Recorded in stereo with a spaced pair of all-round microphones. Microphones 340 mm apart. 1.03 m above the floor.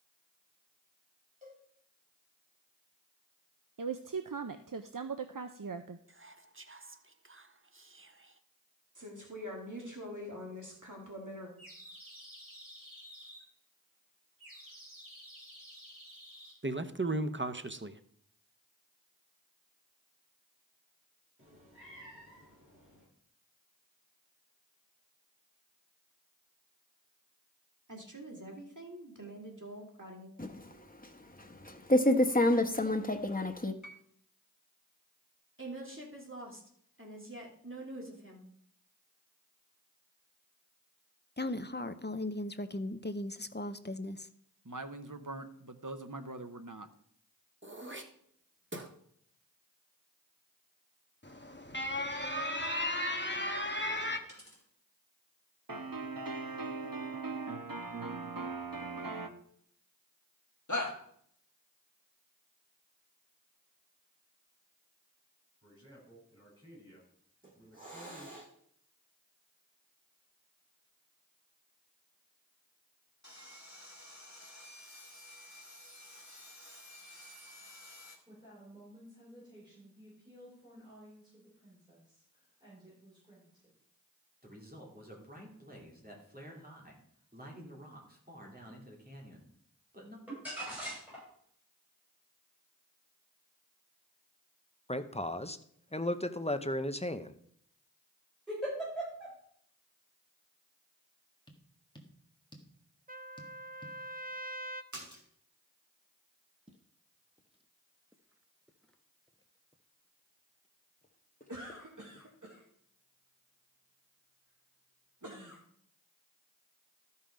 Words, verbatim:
It was too comic to have stumbled across Europe. You have just begun hearing. Since we are mutually on this complimentary... They left the room cautiously. As true as everything? Demanded Joel, crowding. This is the sound of someone typing on a key. Emil's ship is lost, and as yet, no news of him. Down at heart, all Indians reckon digging's a squaw's business. My wings were burnt, but those of my brother were not. Ah! For example, in Arcadia, when the king... Without a moment's hesitation, he appealed for an audience with the princess, and it was granted. The result was a bright blaze that flared high, lighting the rocks far down into the canyon. But not... Frank paused and looked at the letter in his hand.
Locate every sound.
1.4 s a cowbell: 20° right (ahead or behind), 3.5 m
3.8 s a woman speaking: 70° right (ahead or behind), 0.5 m
6.1 s whispering: 35° right (ahead or behind), 0.7 m
8.9 s a woman speaking: 60° right (ahead or behind), 2 m
11.6 s a bird: 40° right (ahead or behind), 3.5 m
16.6 s a man speaking: 35° right (ahead or behind), 0.6 m
21.4 s a cat meowing: 40° right (ahead or behind), 5.5 m
27.9 s a woman speaking: 60° right (ahead or behind), 2.5 m
30.4 s typing on a keyboard: 25° left (ahead or behind), 0.7 m
33.8 s a piano: 60° left (ahead or behind), 1.2 m
35.6 s a woman speaking: 35° right (ahead or behind), 2.5 m
41.4 s a woman speaking: 30° left (ahead or behind), 0.5 m
44.6 s a man speaking: 65° right (ahead or behind), 0.8 m
47.6 s throat clearing: 35° right (ahead or behind), 1.1 m
51.2 s an alarm: 30° left (ahead or behind), 1.0 m
54.3 s a dropped coin: 60° right (ahead or behind), 4 m
55.7 s a piano: 75° right (ahead or behind), 0.8 m
60.7 s a shout: 55° left (ahead or behind), 1.5 m
65.6 s a man speaking: 40° right (ahead or behind), 7.5 m
67.4 s a hiss: 25° right (ahead or behind), 7 m
73.2 s sawing: 50° left (ahead or behind), 1.9 m
78.3 s a woman speaking: 15° right (ahead or behind), 4.5 m
84.4 s a man speaking: 25° right (ahead or behind), 3 m
90.3 s crumpling: 5° right (ahead or behind), 6 m
94.9 s a man speaking: 20° left (ahead or behind), 0.6 m
98.5 s a giggle: centre (ahead or behind), 5.5 m
101.5 s tapping: 15° left (ahead or behind), 1.4 m
103.1 s a trumpet: 25° right (ahead or behind), 0.5 m
104.9 s a splash: 55° right (ahead or behind), 3 m
106.7 s footsteps: 20° right (ahead or behind), 1.7 m; by 112.3 s 25° left (ahead or behind), 2.5 m
111.5 s a cough: 60° right (ahead or behind), 1.6 m